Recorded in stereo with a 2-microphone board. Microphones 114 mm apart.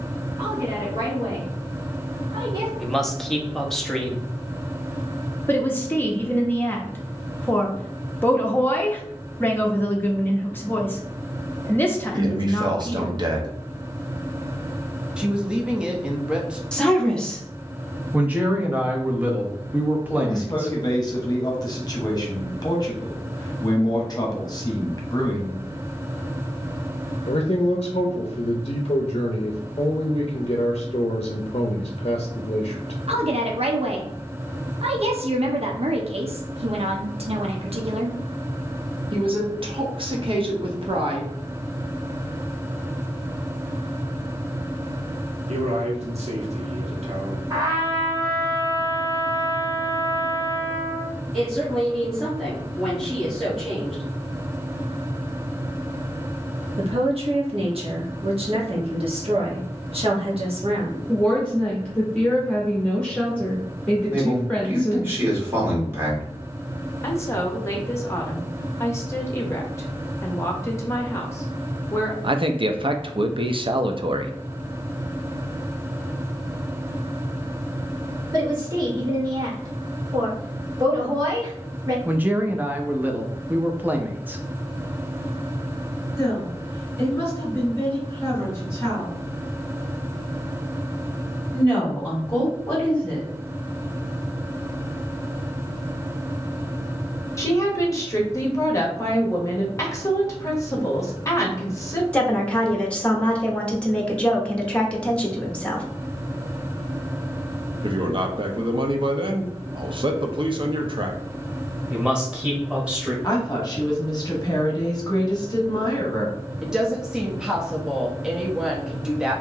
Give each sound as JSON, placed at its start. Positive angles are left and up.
{"t": 0.4, "sound": "a woman speaking", "side_deg": -20, "distance_m": 1.9}
{"t": 2.8, "sound": "a man speaking", "side_deg": 5, "distance_m": 0.9}
{"t": 5.5, "sound": "a woman speaking", "side_deg": 15, "distance_m": 0.9}
{"t": 12.1, "sound": "a man speaking", "side_deg": -40, "distance_m": 0.9}
{"t": 15.2, "sound": "a man speaking", "side_deg": -10, "distance_m": 0.8}
{"t": 16.7, "sound": "a woman speaking", "side_deg": 10, "distance_m": 1.1}
{"t": 18.1, "sound": "a man speaking", "side_deg": -15, "distance_m": 1.1}
{"t": 20.3, "sound": "a man speaking", "side_deg": 35, "distance_m": 1.0}
{"t": 27.3, "sound": "a man speaking", "side_deg": 50, "distance_m": 0.6}
{"t": 33.1, "sound": "a woman speaking", "side_deg": -60, "distance_m": 0.9}
{"t": 39.1, "sound": "a woman speaking", "side_deg": -50, "distance_m": 1.1}
{"t": 45.5, "sound": "a man speaking", "side_deg": -70, "distance_m": 1.5}
{"t": 47.5, "sound": "a trumpet", "side_deg": -35, "distance_m": 1.9}
{"t": 51.3, "sound": "a woman speaking", "side_deg": -5, "distance_m": 1.6}
{"t": 56.8, "sound": "a woman speaking", "side_deg": -60, "distance_m": 1.3}
{"t": 61.1, "sound": "a woman speaking", "side_deg": 10, "distance_m": 0.9}
{"t": 64.1, "sound": "a man speaking", "side_deg": -20, "distance_m": 2.0}
{"t": 67.0, "sound": "a woman speaking", "side_deg": 25, "distance_m": 1.0}
{"t": 72.2, "sound": "a man speaking", "side_deg": -50, "distance_m": 0.5}
{"t": 78.3, "sound": "a woman speaking", "side_deg": -35, "distance_m": 2.0}
{"t": 82.0, "sound": "a man speaking", "side_deg": -15, "distance_m": 0.6}
{"t": 86.2, "sound": "a woman speaking", "side_deg": 25, "distance_m": 2.5}
{"t": 91.5, "sound": "a woman speaking", "side_deg": 15, "distance_m": 2.0}
{"t": 97.4, "sound": "a woman speaking", "side_deg": 25, "distance_m": 1.2}
{"t": 102.1, "sound": "a woman speaking", "side_deg": 10, "distance_m": 0.9}
{"t": 107.8, "sound": "a man speaking", "side_deg": -45, "distance_m": 0.7}
{"t": 111.9, "sound": "a man speaking", "side_deg": -10, "distance_m": 1.9}
{"t": 113.2, "sound": "a woman speaking", "side_deg": 35, "distance_m": 1.3}
{"t": 116.6, "sound": "a woman speaking", "side_deg": -5, "distance_m": 0.9}